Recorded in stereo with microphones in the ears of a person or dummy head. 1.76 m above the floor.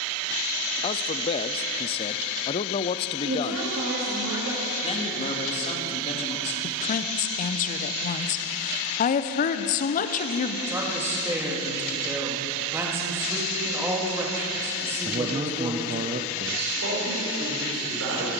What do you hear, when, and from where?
0.8 s a man speaking: 30° left (ahead or behind), 0.6 m
3.2 s a woman speaking: 70° right (ahead or behind), 3.5 m
4.8 s a man speaking: 30° left (ahead or behind), 2 m
6.6 s a woman speaking: 40° left (ahead or behind), 0.9 m
10.7 s a man speaking: 10° right (ahead or behind), 2.5 m
15.1 s a man speaking: 35° right (ahead or behind), 0.6 m
16.8 s a man speaking: 80° right, 4.5 m